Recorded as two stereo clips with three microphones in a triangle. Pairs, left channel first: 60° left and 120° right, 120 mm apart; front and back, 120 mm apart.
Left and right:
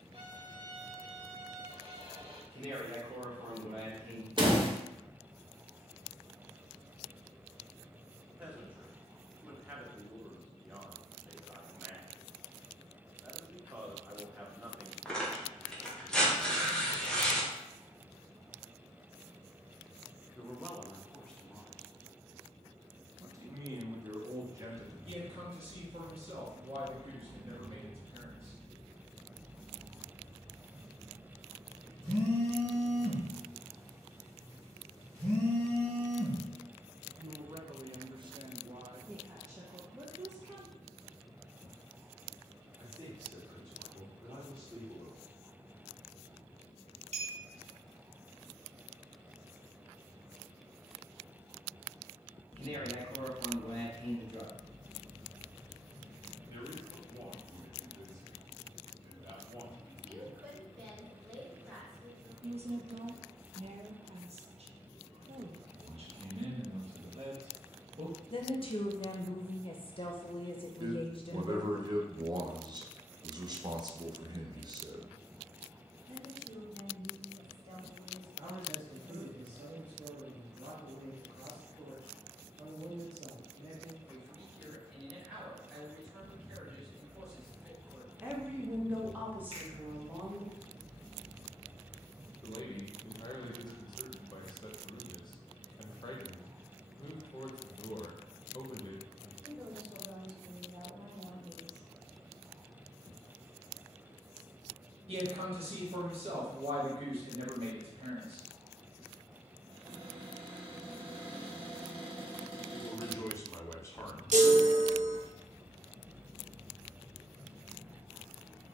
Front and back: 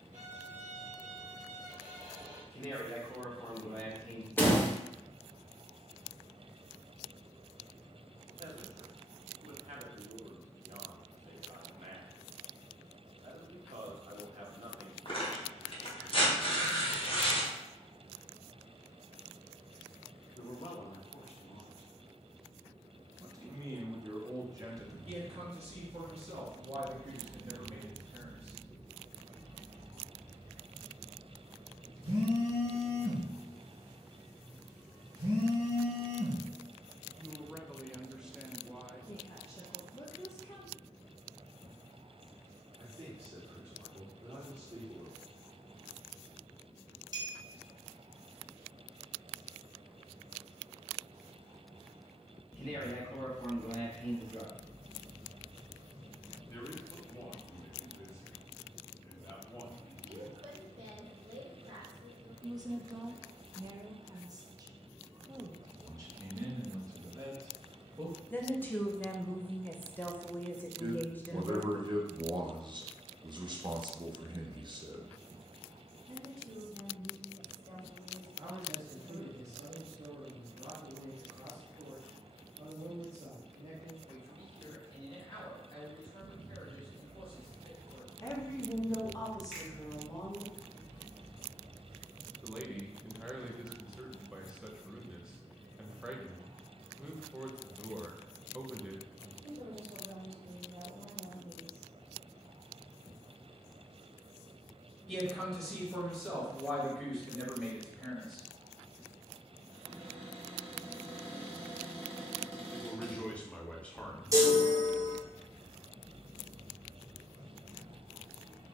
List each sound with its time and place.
0.1 s a violin: 165° right, 1.3 m
2.5 s a man speaking: 65° right, 1.3 m
4.4 s a door slam: 70° right, 0.8 m
8.3 s a man speaking: 165° left, 0.9 m
15.1 s tearing paper: 20° right, 0.9 m
20.4 s a man speaking: 25° right, 0.7 m
23.2 s a man speaking: 155° right, 0.7 m
25.1 s a man speaking: 150° right, 1.7 m
32.0 s a phone buzzing: 140° left, 1.5 m
37.2 s a man speaking: 95° right, 0.5 m
39.0 s a woman speaking: 55° right, 0.6 m
42.8 s a man speaking: 175° right, 1.9 m
47.1 s a clink: 125° right, 0.7 m
52.5 s a man speaking: 10° right, 1.7 m
56.5 s a man speaking: 60° right, 1.2 m
60.0 s a woman speaking: 150° left, 1.9 m
62.4 s a woman speaking: 130° right, 0.5 m
65.8 s a man speaking: 125° right, 0.7 m
68.3 s a woman speaking: 70° left, 0.6 m
70.8 s a man speaking: 155° right, 0.5 m
76.1 s a woman speaking: 155° right, 1.2 m
78.4 s a man speaking: 175° right, 0.8 m
84.0 s a man speaking: 35° right, 1.8 m
88.2 s a woman speaking: 50° right, 0.9 m
89.5 s a finger snap: 90° right, 1.3 m
92.4 s a man speaking: 100° left, 0.7 m
99.4 s a woman speaking: 155° left, 1.2 m
105.1 s a man speaking: 85° right, 1.2 m
109.7 s a cupboard door: 155° right, 0.8 m
112.7 s a man speaking: 65° left, 0.6 m
114.3 s a chime: 120° right, 0.7 m